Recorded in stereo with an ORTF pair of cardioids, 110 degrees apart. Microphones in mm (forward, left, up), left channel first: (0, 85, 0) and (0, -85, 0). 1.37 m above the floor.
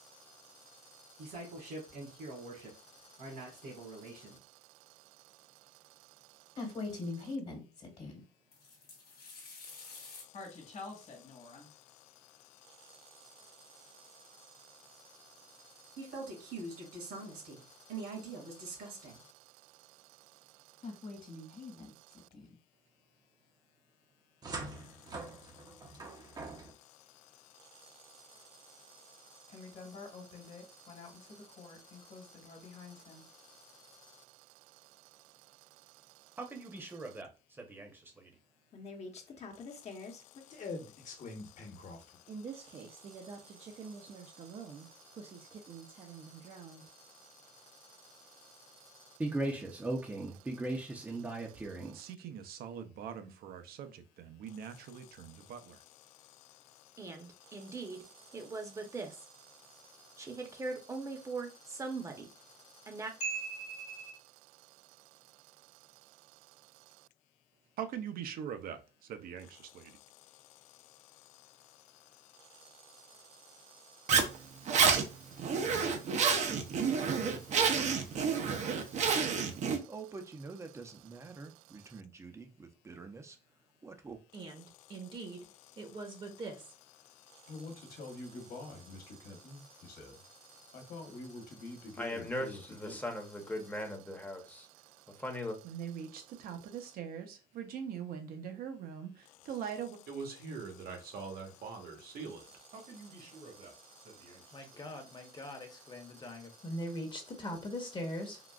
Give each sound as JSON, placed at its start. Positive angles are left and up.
{"t": 1.2, "sound": "a man speaking", "azimuth_deg": -65, "distance_m": 1.7}
{"t": 6.6, "sound": "a woman speaking", "azimuth_deg": 40, "distance_m": 1.3}
{"t": 8.5, "sound": "a running tap", "azimuth_deg": 70, "distance_m": 1.2}
{"t": 10.3, "sound": "a woman speaking", "azimuth_deg": 40, "distance_m": 1.4}
{"t": 16.0, "sound": "a woman speaking", "azimuth_deg": -70, "distance_m": 2.0}
{"t": 20.8, "sound": "a woman speaking", "azimuth_deg": 40, "distance_m": 1.4}
{"t": 24.4, "sound": "a cupboard door", "azimuth_deg": -25, "distance_m": 0.6}
{"t": 29.5, "sound": "a woman speaking", "azimuth_deg": 45, "distance_m": 1.3}
{"t": 36.4, "sound": "a man speaking", "azimuth_deg": -15, "distance_m": 0.9}
{"t": 38.7, "sound": "a woman speaking", "azimuth_deg": 40, "distance_m": 1.0}
{"t": 40.5, "sound": "a man speaking", "azimuth_deg": 50, "distance_m": 1.1}
{"t": 42.3, "sound": "a woman speaking", "azimuth_deg": -40, "distance_m": 0.6}
{"t": 49.2, "sound": "a man speaking", "azimuth_deg": -10, "distance_m": 0.6}
{"t": 51.9, "sound": "a man speaking", "azimuth_deg": -65, "distance_m": 0.6}
{"t": 57.0, "sound": "a woman speaking", "azimuth_deg": -20, "distance_m": 0.8}
{"t": 63.2, "sound": "a chime", "azimuth_deg": 45, "distance_m": 1.3}
{"t": 67.8, "sound": "a man speaking", "azimuth_deg": -65, "distance_m": 0.6}
{"t": 74.1, "sound": "a zipper", "azimuth_deg": -45, "distance_m": 0.6}
{"t": 79.9, "sound": "a man speaking", "azimuth_deg": -15, "distance_m": 0.6}
{"t": 84.3, "sound": "a woman speaking", "azimuth_deg": -30, "distance_m": 0.9}
{"t": 87.5, "sound": "a man speaking", "azimuth_deg": 65, "distance_m": 1.1}
{"t": 92.0, "sound": "a man speaking", "azimuth_deg": 10, "distance_m": 0.8}
{"t": 95.6, "sound": "a woman speaking", "azimuth_deg": -65, "distance_m": 0.8}
{"t": 100.1, "sound": "a man speaking", "azimuth_deg": -65, "distance_m": 1.1}
{"t": 102.7, "sound": "a man speaking", "azimuth_deg": -65, "distance_m": 1.4}
{"t": 104.5, "sound": "a man speaking", "azimuth_deg": 25, "distance_m": 0.9}
{"t": 106.6, "sound": "a woman speaking", "azimuth_deg": 30, "distance_m": 1.0}